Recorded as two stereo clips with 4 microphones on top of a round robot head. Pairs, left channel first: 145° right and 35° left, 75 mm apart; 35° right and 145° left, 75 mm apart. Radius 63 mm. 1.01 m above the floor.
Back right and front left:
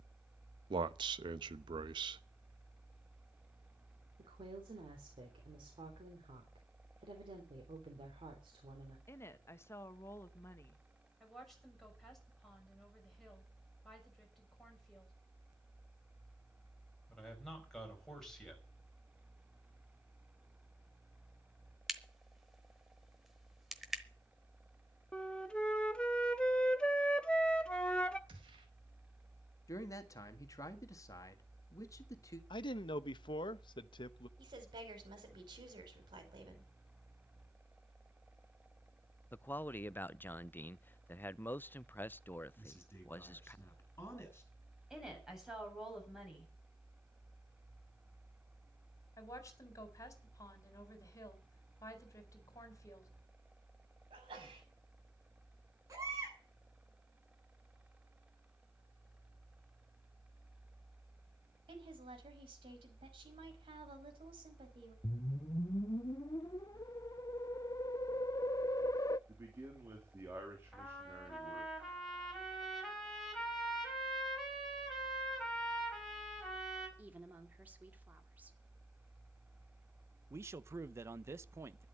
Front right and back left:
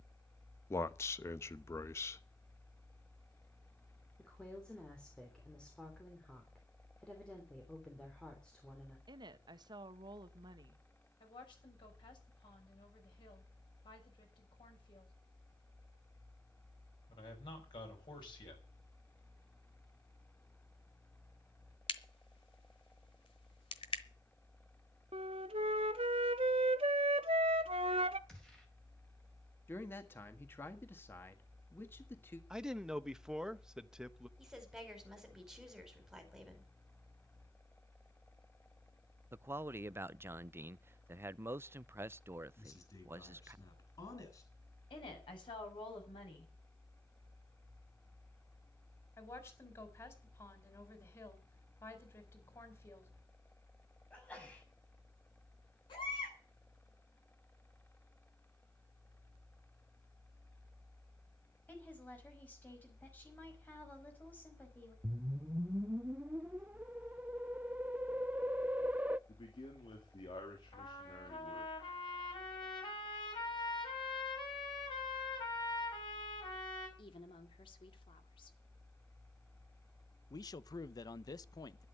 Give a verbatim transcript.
"Lots," answered Bryce. The quails and aspic and the sparkling hawk had evidently opened their hearts to one another. In it I saw a roll of money. I watched them go past the pond and over the hill, by the drifted cornfield. But I have not got a horse yet. During that time, he tried to decide which of the two... I didn't know before, said Tip. He says beggars mustn't be choosers, replied Laban. The quality about John Dean that had most impressed Dorothy was his... Honest. In it, I saw a roll of money. I watched them go past the pond and over the hill, by the drifted cornfield. In his letter he stated that she might have a little sympathy with To begin with the Irish missionary work. Even among her sweet flowers. We shall prove that on this point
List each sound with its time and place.
0.7 s a man speaking: 20° left, 0.9 m
4.2 s a woman speaking: 45° left, 3.5 m
9.1 s a woman speaking: 160° left, 1.3 m
11.2 s a woman speaking: 60° right, 7 m
17.1 s a man speaking: 60° right, 5.5 m
21.9 s a crack: 50° right, 0.9 m
25.1 s a flute: 140° left, 0.6 m
28.3 s a gunshot: 45° left, 5 m
29.7 s a man speaking: 100° right, 1.6 m
32.5 s a man speaking: 135° right, 0.9 m
34.4 s a woman speaking: 60° left, 5 m
39.3 s a man speaking: 175° left, 0.5 m
42.6 s a man speaking: 80° right, 7 m
44.9 s a woman speaking: 50° right, 7 m
49.2 s a woman speaking: 95° right, 4 m
54.1 s a sneeze: 35° left, 6 m
55.9 s a baby crying: 15° right, 9 m
61.7 s a woman speaking: 35° left, 5.5 m
65.0 s a whoosh: 155° right, 0.6 m
69.3 s a man speaking: 20° right, 3 m
70.7 s a trumpet: 55° right, 5 m
77.0 s a woman speaking: 35° right, 2 m
80.3 s a man speaking: 15° right, 0.8 m